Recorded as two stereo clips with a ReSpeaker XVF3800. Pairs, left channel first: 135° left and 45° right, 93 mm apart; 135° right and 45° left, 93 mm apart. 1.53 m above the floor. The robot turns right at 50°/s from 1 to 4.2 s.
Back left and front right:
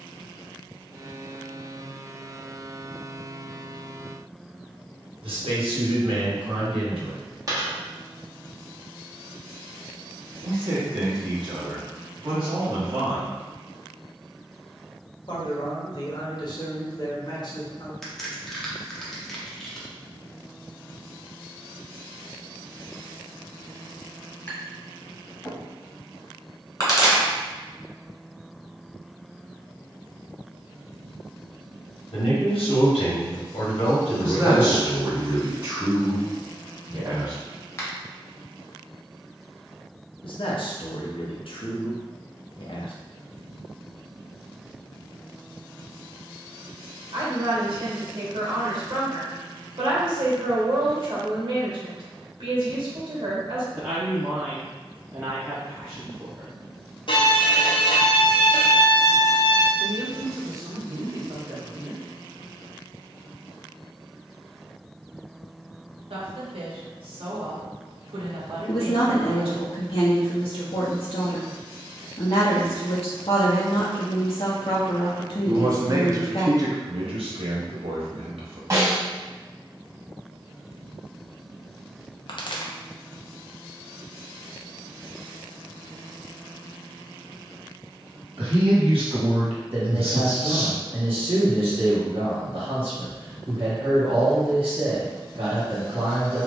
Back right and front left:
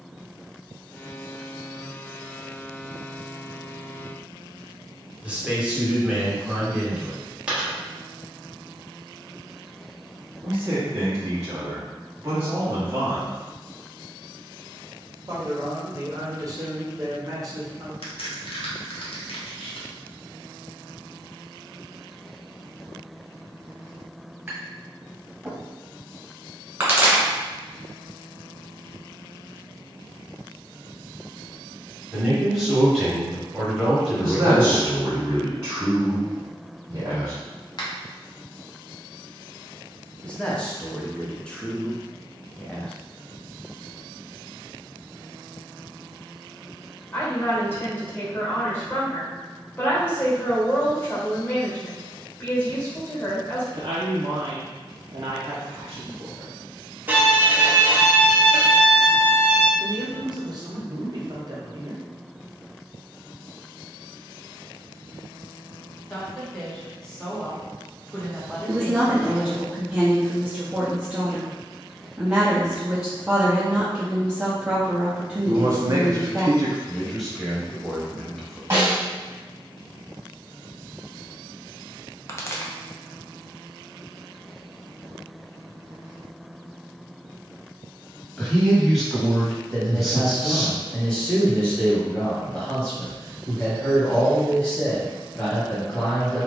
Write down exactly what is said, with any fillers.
The spacesuited man climbed into it. We say thin to each other, but it's all in fun. Farther on, the eye discerning their massive out. The nicknames so obtained are developed in the... Is that story really true? Yes. Is that story really true? Yes. I do not intend to take her honors from her, but I will save her a world of trouble and management. Be as useful to her as... But I knew mine, and I have passion for her. In the influence of the summer moon, you found that cleaner? Stuff the fish, sew up, put in a butter... It was not an eligible companion for Mister Wharton's daughter, a matter as to which the father had not given himself proper opportunity. We must make a strategic major scan of the oil into But he had used the word then they passed on, and as soon as they were gone, the huntsman, who had heard all they said, got up and climbed up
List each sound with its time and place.
5.2 s a man speaking: 30° right, 1.2 m
7.5 s a dropped coin: 25° right, 1.2 m
10.4 s a man speaking: 15° right, 1.0 m
15.3 s a man speaking: 95° left, 0.8 m
18.0 s a crack: 140° right, 0.8 m
24.5 s tapping: 95° left, 1.5 m
26.8 s a pop: 110° left, 1.7 m
32.1 s a man speaking: 130° left, 1.1 m
34.2 s a man speaking: 10° left, 1.2 m
37.8 s a finger snap: 170° right, 0.8 m
40.2 s a man speaking: 145° left, 0.6 m
47.1 s a woman speaking: 65° right, 1.5 m
53.8 s a woman speaking: 15° left, 0.7 m
57.1 s a violin: 115° left, 0.6 m
59.8 s a man speaking: 5° left, 0.9 m
66.1 s a woman speaking: 50° right, 1.3 m
68.7 s a woman speaking: 130° left, 0.7 m
75.5 s a man speaking: straight ahead, 0.6 m
76.9 s a man speaking: 45° right, 1.0 m
78.7 s a snare drum: straight ahead, 1.9 m
82.3 s a pop: 165° left, 0.6 m
88.4 s a man speaking: 45° right, 1.4 m
89.7 s a man speaking: 60° right, 1.5 m